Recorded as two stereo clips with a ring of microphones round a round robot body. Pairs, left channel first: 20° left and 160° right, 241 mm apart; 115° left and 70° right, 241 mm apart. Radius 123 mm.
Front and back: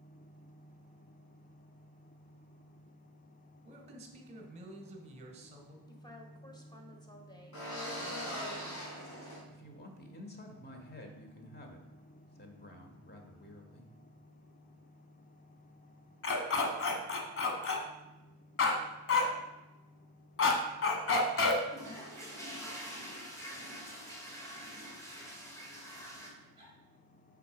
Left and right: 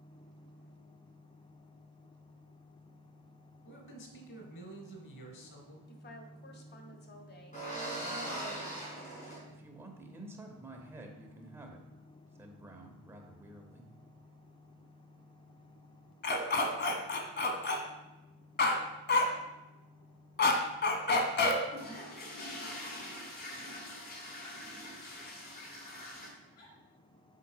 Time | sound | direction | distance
3.6 | a man speaking | 145° left | 1.6 m
5.9 | a woman speaking | 90° left | 1.4 m
7.5 | a drill | 55° left | 3.5 m
9.5 | a man speaking | 10° left | 1.2 m
16.2 | a dog barking | 60° left | 1.0 m
21.7 | a toilet flushing | 95° left | 1.6 m
26.4 | a giggle | 135° left | 3.5 m